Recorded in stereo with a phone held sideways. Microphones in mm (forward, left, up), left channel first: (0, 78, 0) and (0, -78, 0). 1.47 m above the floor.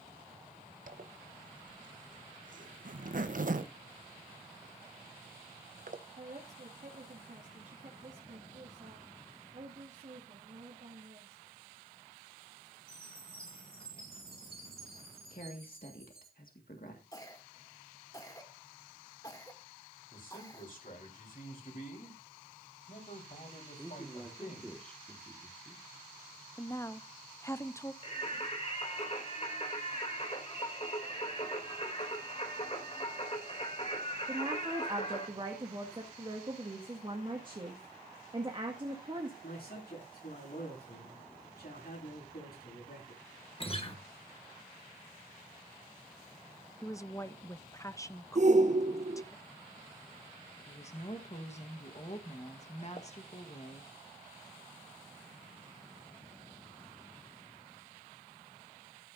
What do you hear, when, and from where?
0.9 s a zipper: 60° right (ahead or behind), 0.8 m
6.2 s a woman speaking: 50° right (ahead or behind), 1.6 m
12.9 s a chime: 80° left, 8.5 m
15.3 s a woman speaking: 65° left (ahead or behind), 1.8 m
17.1 s a cough: 20° left (ahead or behind), 2.5 m
20.1 s a man speaking: 60° left (ahead or behind), 4 m
23.8 s a man speaking: 5° left (ahead or behind), 1.6 m
26.6 s a woman speaking: 15° left (ahead or behind), 0.8 m
28.0 s singing: 40° left (ahead or behind), 2.5 m
34.3 s a woman speaking: 30° right (ahead or behind), 1.8 m
39.4 s a man speaking: 80° left, 9.5 m
43.6 s a guitar: 40° left (ahead or behind), 1.3 m
46.8 s a woman speaking: 20° left (ahead or behind), 0.6 m
48.4 s a shout: 50° right (ahead or behind), 0.8 m
50.7 s a woman speaking: 45° left (ahead or behind), 1.3 m
53.0 s a pop: 40° left (ahead or behind), 1.0 m